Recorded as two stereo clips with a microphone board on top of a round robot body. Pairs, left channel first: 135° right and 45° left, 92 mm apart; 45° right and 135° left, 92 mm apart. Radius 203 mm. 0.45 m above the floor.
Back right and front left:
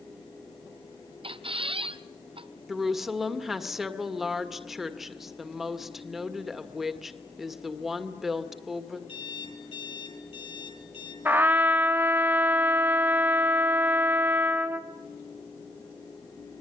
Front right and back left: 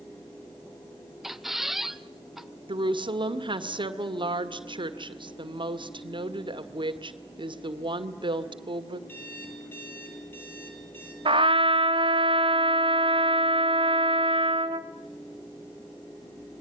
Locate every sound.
1.2 s a squeak: 50° left, 1.0 m
2.7 s a woman speaking: 130° left, 2 m
9.1 s an alarm clock: 110° right, 9 m
11.2 s a trumpet: 115° left, 1.2 m